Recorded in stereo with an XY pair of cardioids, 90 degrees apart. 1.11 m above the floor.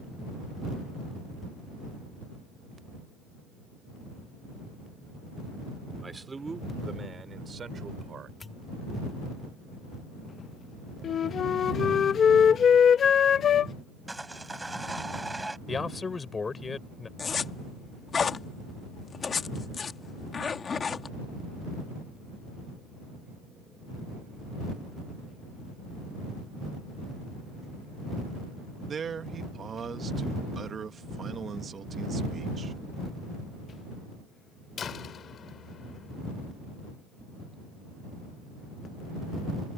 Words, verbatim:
I slew the man in Central Park. The officer was bored. He had no... There he paused to utter a final insulting speech.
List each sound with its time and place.
6.0 s a man speaking: 25° right; by 8.3 s 55° right
8.4 s a pop: 30° left
11.0 s a flute: 60° left
14.1 s sawing: 15° right
15.7 s a man speaking: 35° left
17.2 s a zipper: 45° left
28.9 s a man speaking: 50° right
34.8 s a door slam: 60° left